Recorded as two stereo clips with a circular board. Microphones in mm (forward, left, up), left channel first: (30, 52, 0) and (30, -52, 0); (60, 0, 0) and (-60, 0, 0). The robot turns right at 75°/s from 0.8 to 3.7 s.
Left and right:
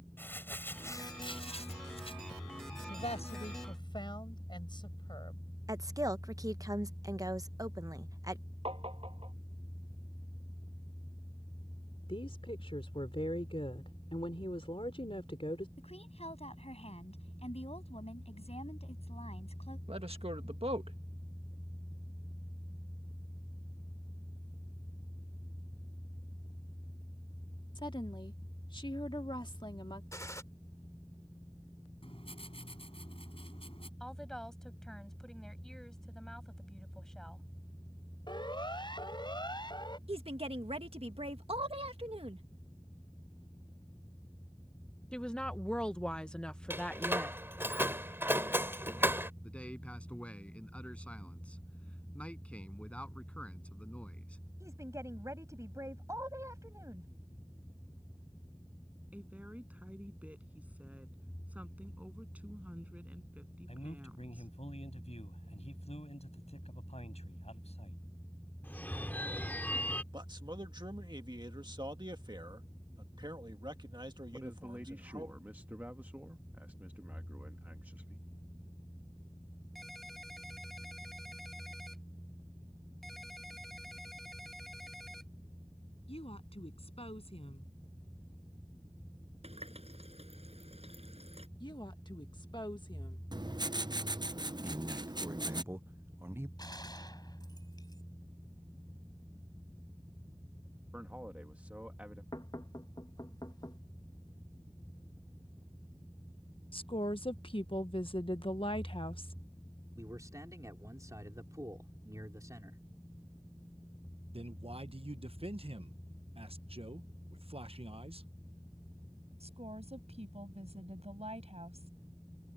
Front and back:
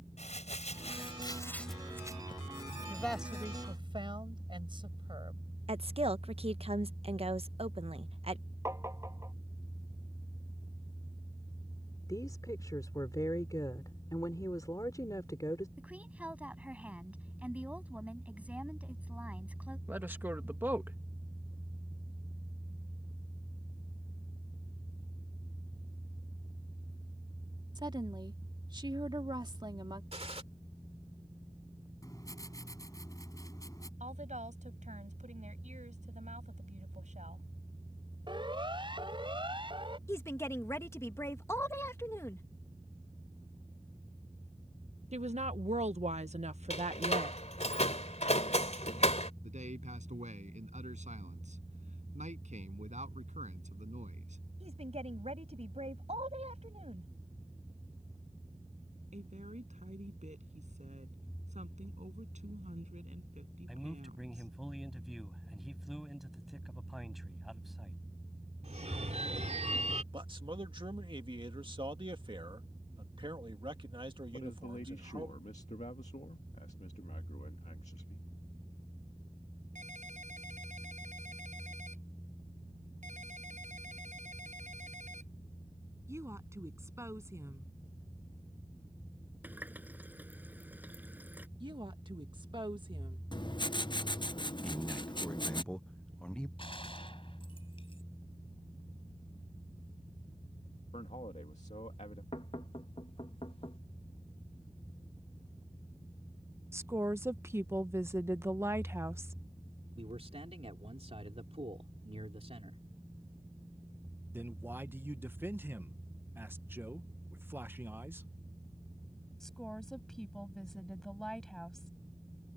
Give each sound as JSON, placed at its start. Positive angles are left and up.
{"t": 0.2, "sound": "crumpling", "azimuth_deg": 20}
{"t": 2.9, "sound": "a man speaking", "azimuth_deg": 70}
{"t": 5.7, "sound": "a woman speaking", "azimuth_deg": -145}
{"t": 8.7, "sound": "tapping", "azimuth_deg": -115}
{"t": 12.1, "sound": "a woman speaking", "azimuth_deg": 60}
{"t": 15.8, "sound": "a woman speaking", "azimuth_deg": 100}
{"t": 19.9, "sound": "a woman speaking", "azimuth_deg": -105}
{"t": 27.8, "sound": "a woman speaking", "azimuth_deg": 130}
{"t": 30.1, "sound": "a gunshot", "azimuth_deg": 150}
{"t": 32.0, "sound": "writing", "azimuth_deg": 60}
{"t": 34.0, "sound": "a woman speaking", "azimuth_deg": 175}
{"t": 38.3, "sound": "a siren", "azimuth_deg": 130}
{"t": 40.1, "sound": "a woman speaking", "azimuth_deg": -65}
{"t": 45.1, "sound": "a woman speaking", "azimuth_deg": 170}
{"t": 46.7, "sound": "a door slam", "azimuth_deg": -20}
{"t": 49.4, "sound": "a man speaking", "azimuth_deg": 170}
{"t": 54.6, "sound": "a woman speaking", "azimuth_deg": -150}
{"t": 59.1, "sound": "a woman speaking", "azimuth_deg": -165}
{"t": 63.7, "sound": "a man speaking", "azimuth_deg": 90}
{"t": 68.6, "sound": "a phone ringing", "azimuth_deg": 165}
{"t": 70.1, "sound": "a man speaking", "azimuth_deg": -135}
{"t": 74.3, "sound": "a man speaking", "azimuth_deg": -15}
{"t": 79.8, "sound": "a ringtone", "azimuth_deg": 180}
{"t": 86.1, "sound": "a woman speaking", "azimuth_deg": 115}
{"t": 89.4, "sound": "a running tap", "azimuth_deg": -105}
{"t": 91.6, "sound": "a woman speaking", "azimuth_deg": 130}
{"t": 93.3, "sound": "writing", "azimuth_deg": -45}
{"t": 94.6, "sound": "a man speaking", "azimuth_deg": -70}
{"t": 96.6, "sound": "a gunshot", "azimuth_deg": 40}
{"t": 100.9, "sound": "a man speaking", "azimuth_deg": -15}
{"t": 102.3, "sound": "knocking", "azimuth_deg": 40}
{"t": 106.7, "sound": "a woman speaking", "azimuth_deg": 115}
{"t": 110.0, "sound": "a man speaking", "azimuth_deg": -150}
{"t": 114.3, "sound": "a man speaking", "azimuth_deg": -110}
{"t": 119.4, "sound": "a woman speaking", "azimuth_deg": -85}